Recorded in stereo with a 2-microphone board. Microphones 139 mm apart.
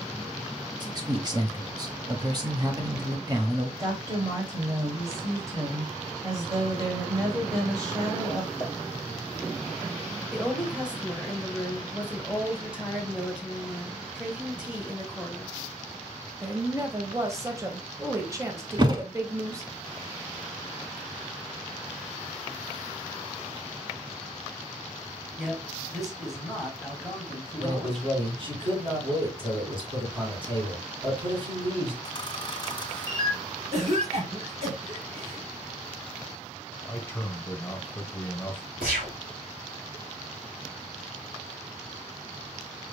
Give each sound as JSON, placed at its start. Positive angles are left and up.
{"t": 0.8, "sound": "a man speaking", "side_deg": -30, "distance_m": 1.0}
{"t": 3.8, "sound": "a woman speaking", "side_deg": -25, "distance_m": 1.4}
{"t": 8.6, "sound": "a pop", "side_deg": 35, "distance_m": 1.0}
{"t": 10.3, "sound": "a woman speaking", "side_deg": -10, "distance_m": 1.4}
{"t": 16.4, "sound": "a woman speaking", "side_deg": -25, "distance_m": 1.1}
{"t": 18.8, "sound": "a thud", "side_deg": -35, "distance_m": 0.7}
{"t": 25.4, "sound": "a man speaking", "side_deg": 0, "distance_m": 1.7}
{"t": 27.6, "sound": "a man speaking", "side_deg": -40, "distance_m": 2.0}
{"t": 32.0, "sound": "a camera shutter", "side_deg": 35, "distance_m": 1.3}
{"t": 33.7, "sound": "a cough", "side_deg": -45, "distance_m": 3.5}
{"t": 36.9, "sound": "a man speaking", "side_deg": 20, "distance_m": 1.1}
{"t": 38.8, "sound": "a gunshot", "side_deg": -85, "distance_m": 3.5}